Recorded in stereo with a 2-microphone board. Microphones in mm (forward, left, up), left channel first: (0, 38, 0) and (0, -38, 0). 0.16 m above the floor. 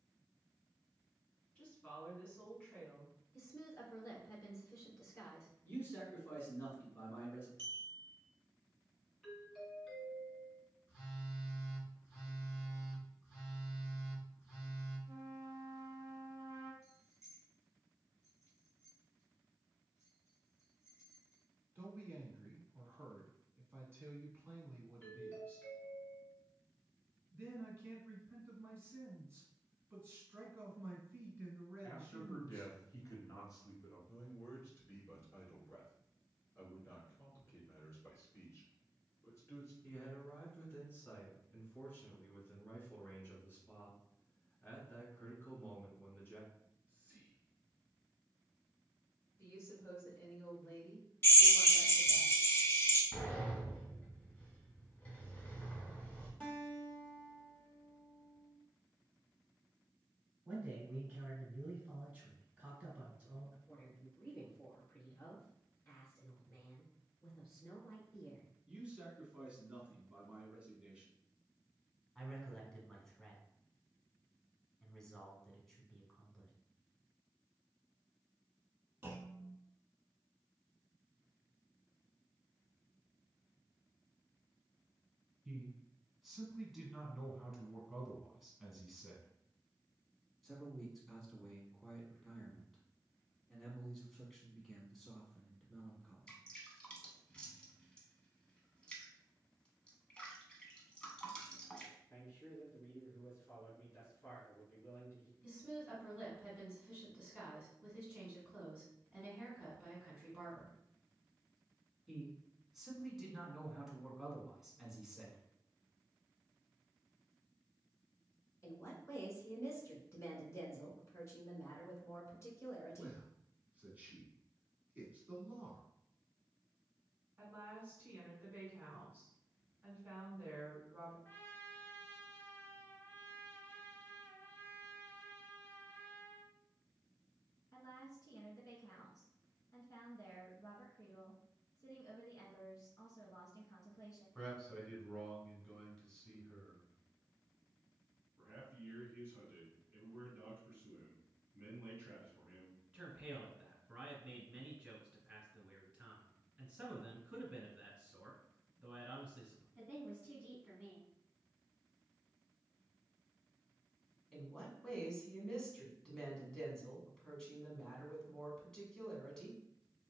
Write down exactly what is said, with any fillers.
Just follow this old trail. His smooth upper lip had been sufficient disguise. You sacrifice nothing by my res- Don't be angry or hurt if I tell you plainly what it is. Then I can't repent of my sins, but strike off my feet in the red After her shoes. death, he could not sleep at all. Knowing words to be but idle breath, I would not complicate matters by speech, but stood. He had arrived within sight, and fortunately within rifle range of the spot, at that critical moment when the jet. See. Do you suppose that any old lady will want that to die? One day, we encountered a newly fallen tree, cocked up on its own. "What are you grieving for, pretty oaf?" asked an old man with a snow-white beard. You sacrifice nothing by my resignation. I recollected my threat and resolved that it should be accomplished. He simply did not know how to work otherwise, as he said. Several weeks passed away in quiet retirement, and Emily's affliction began to soften into melancholy. I am sure that the reader who has followed me thus far will be willing to hear. His smooth upper lip had been sufficient disguise, with his change of clothes, and a haircut by a country barber. He simply did not know how to work otherwise, as he said. "In what way is he a mystery?" demanded Denzil, approaching the matter with more particularity. "Well," said she, "it's the law." At last he entered the bakehouse, and found there Robert. At last he entered the bakehouse, and found there Robert Creedle, sitting over the embers, also lost in contemplation. Perhaps I did wrong in going to see her. For half a year he is hunted. Everywhere dogs pursue him. Men lay traps for him. Turn pale at that, for I have made many jokes to pass the weary time, and some of them could have been of that sort, though I had honestly supposed. The thing was too deep for me. "In what way is he a mystery?" demanded Denzil, approaching the matter with more particularity.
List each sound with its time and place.
1.6 s a woman speaking: 20° left (ahead or behind), 1.9 m
3.3 s a woman speaking: 35° left (ahead or behind), 1.7 m
5.7 s a man speaking: 25° left (ahead or behind), 1.5 m
7.6 s a clink: 25° left (ahead or behind), 1.8 m
9.2 s a doorbell: 5° left (ahead or behind), 1.6 m
10.9 s a phone buzzing: 15° left (ahead or behind), 1.7 m
15.1 s a trumpet: 50° right (ahead or behind), 0.9 m
16.8 s keys jangling: 45° left (ahead or behind), 1.6 m
21.8 s a man speaking: 30° right (ahead or behind), 1.2 m
25.0 s a doorbell: 20° left (ahead or behind), 1.9 m
27.3 s a man speaking: 30° right (ahead or behind), 1.9 m
31.8 s a man speaking: 50° left (ahead or behind), 1.6 m
34.1 s a man speaking: 35° left (ahead or behind), 1.9 m
39.8 s a man speaking: 20° left (ahead or behind), 1.4 m
46.5 s whispering: 25° right (ahead or behind), 1.0 m
49.4 s a woman speaking: 35° left (ahead or behind), 1.6 m
51.2 s a drill: 35° left (ahead or behind), 0.7 m
53.1 s a sliding door: 20° left (ahead or behind), 1.3 m
56.4 s a guitar: 20° left (ahead or behind), 1.0 m
60.5 s a man speaking: 20° right (ahead or behind), 1.4 m
63.7 s a woman speaking: 35° left (ahead or behind), 1.8 m
68.7 s a man speaking: 15° right (ahead or behind), 1.1 m
72.2 s a man speaking: 5° left (ahead or behind), 1.0 m
79.0 s a clunk: 30° right (ahead or behind), 0.6 m
85.5 s a man speaking: 5° right (ahead or behind), 1.5 m
90.4 s a man speaking: centre (ahead or behind), 1.1 m
96.3 s dripping: 10° left (ahead or behind), 0.7 m
102.1 s a man speaking: 35° left (ahead or behind), 1.5 m
105.4 s a woman speaking: 15° right (ahead or behind), 1.7 m
112.1 s a man speaking: centre (ahead or behind), 1.4 m
118.6 s a woman speaking: 40° left (ahead or behind), 1.4 m
123.0 s a man speaking: 20° right (ahead or behind), 1.1 m
127.4 s a woman speaking: 25° right (ahead or behind), 1.6 m
131.2 s a trumpet: 30° left (ahead or behind), 0.7 m
137.7 s a woman speaking: 50° left (ahead or behind), 1.7 m
144.3 s a man speaking: 5° left (ahead or behind), 1.1 m
148.4 s a man speaking: 25° right (ahead or behind), 1.4 m
152.9 s a man speaking: 15° right (ahead or behind), 1.3 m
159.8 s a woman speaking: 20° right (ahead or behind), 1.6 m
164.3 s a woman speaking: 10° left (ahead or behind), 1.0 m